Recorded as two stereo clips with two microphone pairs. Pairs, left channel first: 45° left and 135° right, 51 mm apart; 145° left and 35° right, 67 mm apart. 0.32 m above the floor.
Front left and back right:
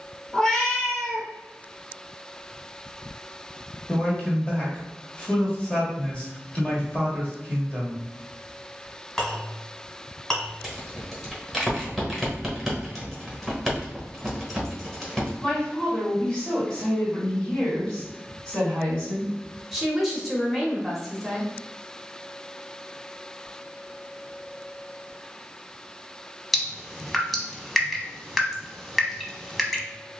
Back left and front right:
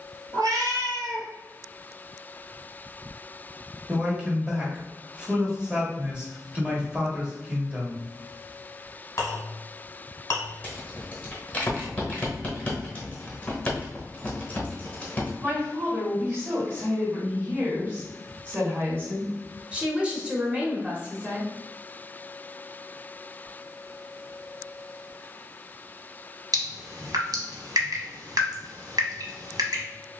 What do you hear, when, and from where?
0.3 s a cat meowing: 35° right, 1.2 m
3.9 s a man speaking: 15° left, 1.1 m
9.2 s a clink: 120° left, 1.5 m
10.6 s a rattle: 135° left, 1.1 m
15.4 s a woman speaking: 15° right, 1.5 m
19.7 s a woman speaking: 55° right, 1.0 m
26.5 s dripping: 40° right, 0.7 m